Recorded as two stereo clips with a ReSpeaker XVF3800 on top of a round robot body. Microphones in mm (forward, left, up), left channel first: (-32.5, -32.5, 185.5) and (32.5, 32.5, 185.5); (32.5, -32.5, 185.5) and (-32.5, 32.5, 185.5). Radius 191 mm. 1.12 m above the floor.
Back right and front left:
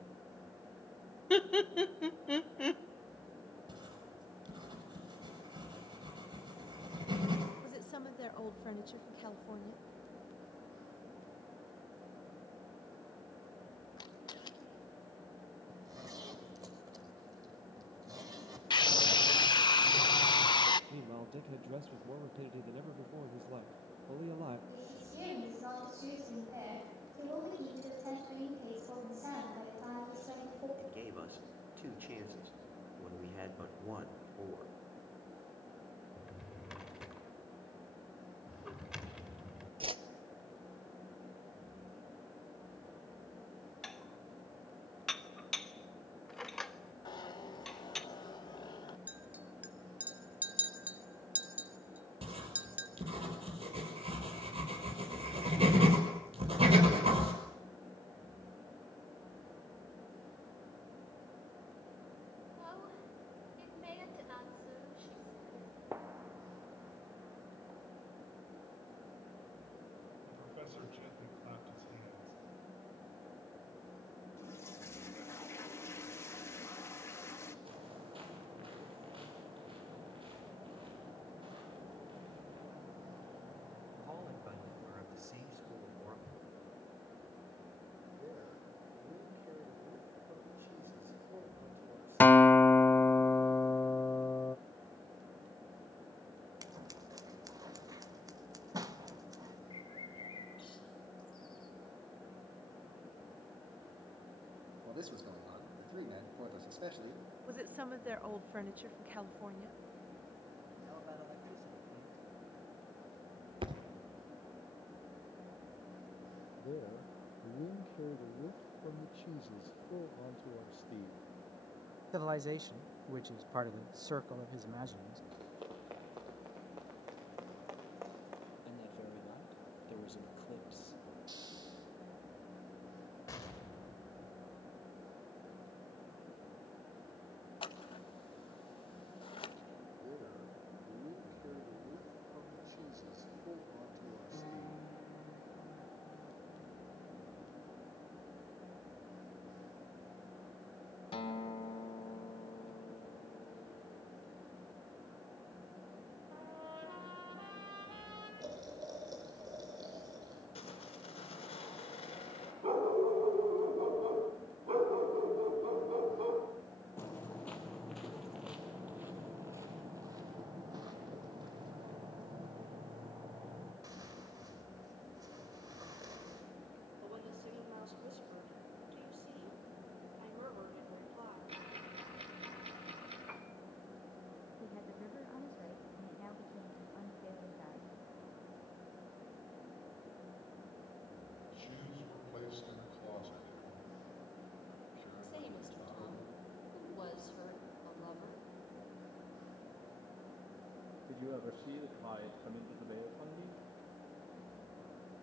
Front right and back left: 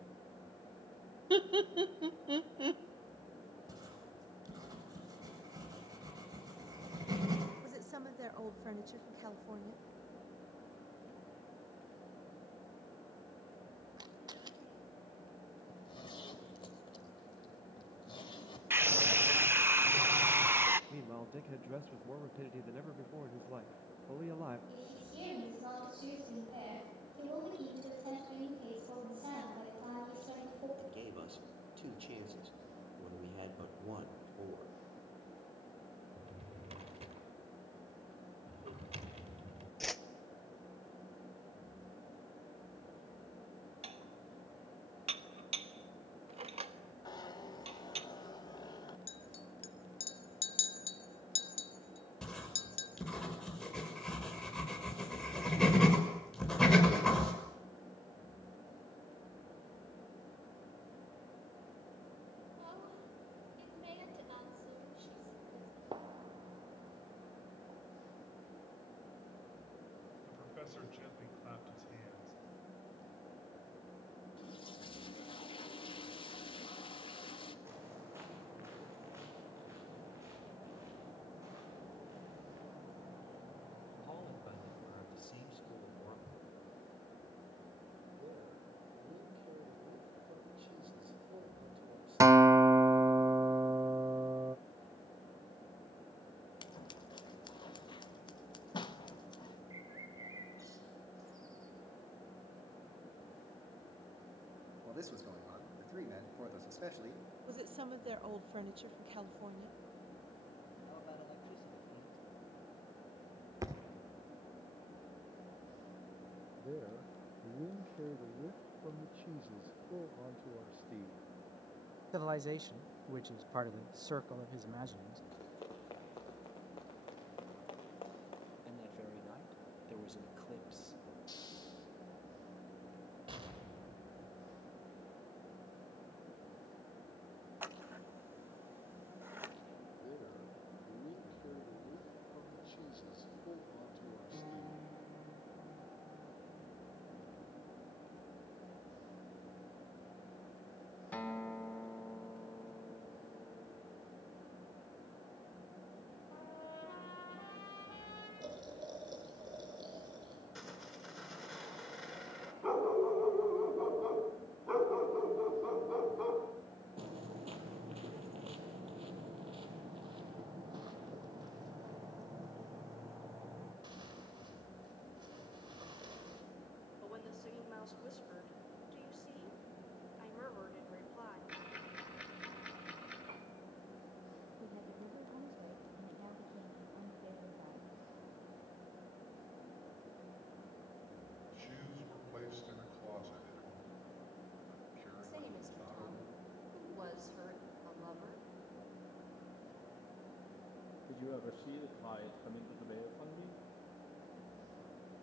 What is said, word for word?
Was it some of their old furniture from California? Meanwhile, Dick had dressed with more rapidity than ever before in his life, fully alive. If he's hearing yourself seriously impaired, he will begin to attempt to imitate spoken sound by the time he's seventy-four. He gave us two chances when we had but one before. Gently clapped his hands. Paul and Bunny were at the same school in Orphan. There, we carried a week of cheeses floating onto our While this was going on, the three men, Porthos especially... Was it some of their old furniture from California? How about electricity? There, the wind carried a whiff from the cheeses full onto our steed. Civilization, which is part of the circle of his imaginings. And that very night, there was an eclipse. Did you ever see the tide come into the Bay of Fundy?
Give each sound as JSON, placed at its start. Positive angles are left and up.
{"t": 1.3, "sound": "laughter", "azimuth_deg": 145, "distance_m": 0.9}
{"t": 3.7, "sound": "writing", "azimuth_deg": 85, "distance_m": 6.0}
{"t": 7.6, "sound": "a woman speaking", "azimuth_deg": -170, "distance_m": 1.5}
{"t": 14.0, "sound": "a camera shutter", "azimuth_deg": 180, "distance_m": 1.4}
{"t": 15.7, "sound": "a zipper", "azimuth_deg": -5, "distance_m": 4.0}
{"t": 18.7, "sound": "a scream", "azimuth_deg": -160, "distance_m": 1.1}
{"t": 20.9, "sound": "a man speaking", "azimuth_deg": 65, "distance_m": 1.1}
{"t": 24.7, "sound": "a woman speaking", "azimuth_deg": 105, "distance_m": 9.5}
{"t": 30.8, "sound": "a man speaking", "azimuth_deg": 115, "distance_m": 4.0}
{"t": 36.2, "sound": "a drawer", "azimuth_deg": 130, "distance_m": 1.7}
{"t": 39.8, "sound": "a whoosh", "azimuth_deg": 45, "distance_m": 1.1}
{"t": 43.8, "sound": "dishes clattering", "azimuth_deg": 140, "distance_m": 0.9}
{"t": 47.0, "sound": "a zipper", "azimuth_deg": -90, "distance_m": 0.7}
{"t": 49.1, "sound": "a clink", "azimuth_deg": -30, "distance_m": 0.9}
{"t": 52.2, "sound": "writing", "azimuth_deg": 40, "distance_m": 6.0}
{"t": 62.6, "sound": "a woman speaking", "azimuth_deg": 125, "distance_m": 6.0}
{"t": 65.9, "sound": "a gunshot", "azimuth_deg": 110, "distance_m": 0.8}
{"t": 70.2, "sound": "a man speaking", "azimuth_deg": 50, "distance_m": 7.0}
{"t": 74.4, "sound": "a toilet flushing", "azimuth_deg": -70, "distance_m": 2.0}
{"t": 77.7, "sound": "footsteps", "azimuth_deg": 70, "distance_m": 10.0}
{"t": 84.0, "sound": "a man speaking", "azimuth_deg": -15, "distance_m": 5.0}
{"t": 86.3, "sound": "a thud", "azimuth_deg": 100, "distance_m": 5.0}
{"t": 88.2, "sound": "a man speaking", "azimuth_deg": 110, "distance_m": 4.5}
{"t": 92.2, "sound": "a guitar", "azimuth_deg": 170, "distance_m": 0.5}
{"t": 96.6, "sound": "scissors", "azimuth_deg": -5, "distance_m": 1.6}
{"t": 99.7, "sound": "a bird", "azimuth_deg": -170, "distance_m": 1.7}
{"t": 104.8, "sound": "a man speaking", "azimuth_deg": 80, "distance_m": 4.0}
{"t": 107.5, "sound": "a woman speaking", "azimuth_deg": 120, "distance_m": 1.0}
{"t": 110.9, "sound": "a man speaking", "azimuth_deg": -15, "distance_m": 4.0}
{"t": 113.6, "sound": "a thud", "azimuth_deg": 80, "distance_m": 1.6}
{"t": 116.6, "sound": "a man speaking", "azimuth_deg": -150, "distance_m": 0.5}
{"t": 122.1, "sound": "a man speaking", "azimuth_deg": 90, "distance_m": 0.7}
{"t": 125.3, "sound": "running footsteps", "azimuth_deg": 10, "distance_m": 7.5}
{"t": 128.7, "sound": "a man speaking", "azimuth_deg": -140, "distance_m": 2.0}
{"t": 131.3, "sound": "a hiss", "azimuth_deg": 0, "distance_m": 0.6}
{"t": 133.3, "sound": "an explosion", "azimuth_deg": 170, "distance_m": 3.0}
{"t": 137.6, "sound": "scissors", "azimuth_deg": -155, "distance_m": 2.0}
{"t": 140.0, "sound": "a man speaking", "azimuth_deg": -10, "distance_m": 3.0}
{"t": 144.3, "sound": "a piano", "azimuth_deg": 175, "distance_m": 8.0}
{"t": 151.1, "sound": "a guitar", "azimuth_deg": -115, "distance_m": 2.0}
{"t": 156.3, "sound": "a trumpet", "azimuth_deg": 5, "distance_m": 6.5}
{"t": 158.4, "sound": "boiling", "azimuth_deg": 95, "distance_m": 5.5}
{"t": 160.6, "sound": "sawing", "azimuth_deg": -140, "distance_m": 6.0}
{"t": 162.6, "sound": "a dog barking", "azimuth_deg": 55, "distance_m": 4.5}
{"t": 167.0, "sound": "footsteps", "azimuth_deg": 160, "distance_m": 1.7}
{"t": 173.8, "sound": "tearing paper", "azimuth_deg": 95, "distance_m": 5.0}
{"t": 177.0, "sound": "a woman speaking", "azimuth_deg": 40, "distance_m": 5.0}
{"t": 181.5, "sound": "ticking", "azimuth_deg": 60, "distance_m": 9.0}
{"t": 183.3, "sound": "a piano", "azimuth_deg": 120, "distance_m": 2.5}
{"t": 184.6, "sound": "a woman speaking", "azimuth_deg": 150, "distance_m": 2.5}
{"t": 191.5, "sound": "a man speaking", "azimuth_deg": -160, "distance_m": 8.5}
{"t": 195.2, "sound": "a woman speaking", "azimuth_deg": -170, "distance_m": 6.5}
{"t": 201.1, "sound": "a man speaking", "azimuth_deg": 5, "distance_m": 2.5}